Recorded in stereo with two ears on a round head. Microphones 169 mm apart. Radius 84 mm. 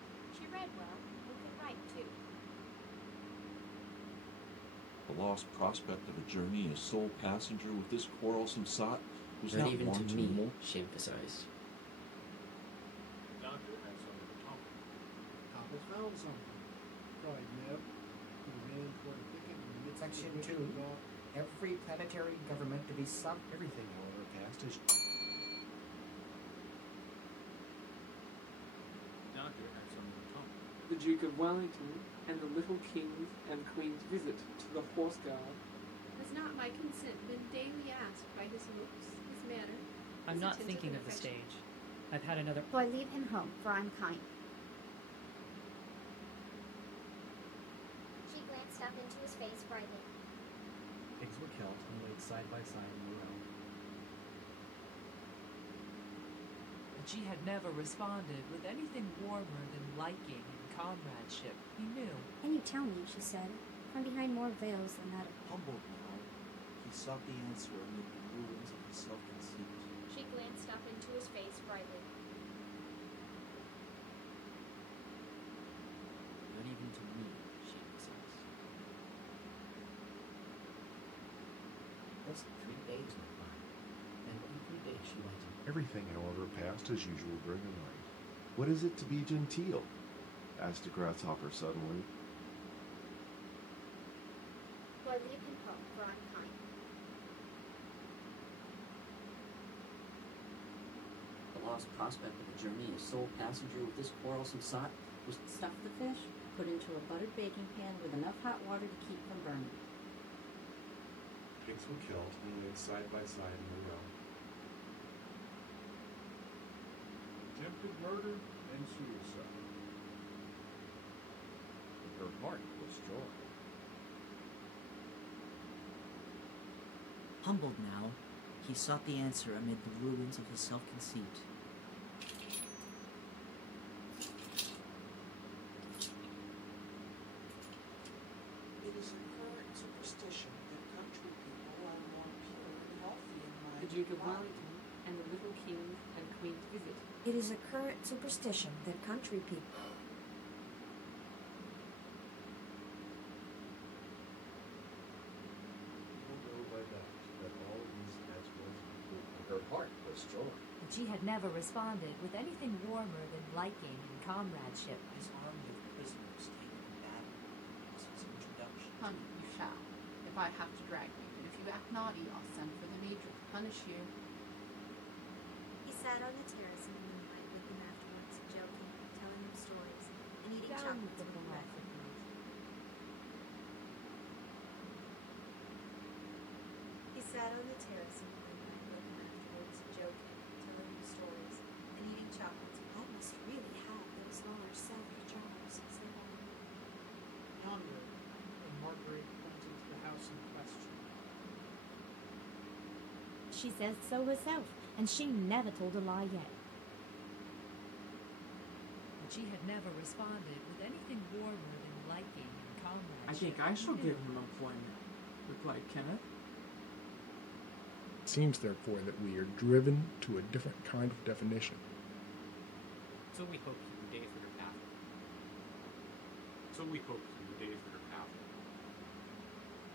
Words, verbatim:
She read well and could write too. The lost prospect of a journey as sole passenger with this quarrelsome sot was not, not even to me, more. She emphasized. The doctor had something to talk about. Papa found something, cried Neb. He ran toward a thicket in the midst Section of two. Every planetary government to be sub everything, however, passed is. The doctor had something to talk about. The Duke of Wellington and the little king's and queen's visit to the horse guard. Has not my consent been daily asked by his looks, his manner? I'm not thinking of the stage. I've had another. So I leave him home, for I'm kind. She glanced up into his face brightly. Pigs were killed and laid side by side in the row. And she had never responded with anything warmer than liking and comradeship. He knew. And you tell me, she said, from behind more veils than that of... Humbled now, he sought the answer amid the ruins of his self-conceit. She glanced up into his face brightly. Not even to me, she emphasized. Just three days went by, and every day she went. Everything, however, passed as usual during the night. What is it to be genteel? Asked a grasshopper suddenly. Well, leave him home, for I'm kind. The lost prospect of a journey as sole passenger with this quarrelsome sot was stuff the fish, put into a buttered baking pan with enough hot water to keep from burning. Pigs were killed and laid side by side in the row. Attempted murder and suicide. Her heart was joy. Humbled now, he sought the answer amid the ruins of his self-conceit. It is a current superstition that country people are more pure and healthy in mind. The Duke of Wellington and the little king and queen's visit. It is a current superstition that country people... And she had never responded with anything warmer than liking and comradeship. His army of prisoners taken in battle was his introduction. Honey, you shall, if I have to drag you. And if you act naughty, I'll send for the major to punish you. He sat on the terrace in the moonlight with him afterwards, joking, telling him stories, and eating chocolates with the breath. He sat on the terrace in the moonlight with him afterwards, joking, telling him stories, and eating chocolates. I must really have those large savage jars, said I. Yonder, and Marguerite pointed to the house in question. She says so herself, and she never told a lie yet. But she had never responded with anything warmer than liking and comradeship. I think I shall give him employment, replied Kenneth. It seems, therefore, that we are driven to a different kind of definition. So we hope to the days that are past. So we hope to the days that are past.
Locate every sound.
0.3 s a woman speaking: centre (ahead or behind), 1.7 m
5.1 s a man speaking: 30° left (ahead or behind), 0.9 m
9.5 s a man speaking: 45° left (ahead or behind), 1.6 m
13.3 s a man speaking: 5° right (ahead or behind), 2.5 m
15.5 s a man speaking: 45° right (ahead or behind), 2.5 m
20.0 s a man speaking: 10° right (ahead or behind), 1.4 m
23.5 s a man speaking: 40° right (ahead or behind), 1.1 m
24.9 s a bell: 40° left (ahead or behind), 1.2 m
29.2 s a man speaking: 60° left (ahead or behind), 1.0 m
30.9 s a woman speaking: 20° right (ahead or behind), 2.5 m
36.2 s a woman speaking: 50° right (ahead or behind), 1.4 m
40.3 s a man speaking: 35° right (ahead or behind), 0.8 m
42.7 s a woman speaking: 15° right (ahead or behind), 1.0 m
48.3 s a woman speaking: 15° right (ahead or behind), 3 m
51.1 s a man speaking: 50° right (ahead or behind), 0.9 m
57.0 s a woman speaking: 5° left (ahead or behind), 1.3 m
62.4 s a woman speaking: 10° right (ahead or behind), 1.3 m
65.5 s a man speaking: 20° left (ahead or behind), 1.7 m
70.1 s a woman speaking: 25° right (ahead or behind), 1.4 m
76.5 s a man speaking: 35° right (ahead or behind), 1.0 m
82.2 s a man speaking: 10° left (ahead or behind), 1.9 m
85.7 s a man speaking: 5° right (ahead or behind), 0.6 m
88.6 s a man speaking: 5° left (ahead or behind), 0.7 m
95.0 s a woman speaking: 35° right (ahead or behind), 3 m
101.5 s a man speaking: 20° right (ahead or behind), 2.5 m
105.5 s a woman speaking: 10° left (ahead or behind), 1.8 m
111.6 s a man speaking: 40° right (ahead or behind), 3 m
117.4 s a man speaking: 40° right (ahead or behind), 1.8 m
122.0 s a man speaking: 10° left (ahead or behind), 0.6 m
127.4 s a man speaking: 65° left (ahead or behind), 0.7 m
132.2 s keys jangling: 5° right (ahead or behind), 3.5 m
138.8 s a woman speaking: 30° right (ahead or behind), 3 m
143.8 s a woman speaking: 30° right (ahead or behind), 1.5 m
147.2 s a woman speaking: 10° right (ahead or behind), 1.0 m
149.7 s whispering: centre (ahead or behind), 2.5 m
156.1 s a man speaking: 5° left (ahead or behind), 1.8 m
159.3 s a man speaking: 30° right (ahead or behind), 2.5 m
160.8 s a woman speaking: 15° left (ahead or behind), 1.0 m
165.1 s a man speaking: 40° right (ahead or behind), 2.5 m
169.0 s a woman speaking: 15° right (ahead or behind), 1.8 m
175.9 s a woman speaking: 70° left (ahead or behind), 1.1 m
180.7 s a woman speaking: 10° right (ahead or behind), 0.5 m
187.2 s a woman speaking: 45° left (ahead or behind), 2.0 m
192.9 s a woman speaking: 35° right (ahead or behind), 2.5 m
197.6 s a man speaking: 35° right (ahead or behind), 2.5 m
203.5 s a woman speaking: 25° right (ahead or behind), 0.6 m
209.2 s a woman speaking: 45° left (ahead or behind), 0.6 m
213.3 s a woman speaking: 70° left (ahead or behind), 1.0 m
218.3 s a man speaking: 45° left (ahead or behind), 0.6 m
223.3 s a man speaking: 40° left (ahead or behind), 1.1 m
226.7 s a man speaking: 5° left (ahead or behind), 2.5 m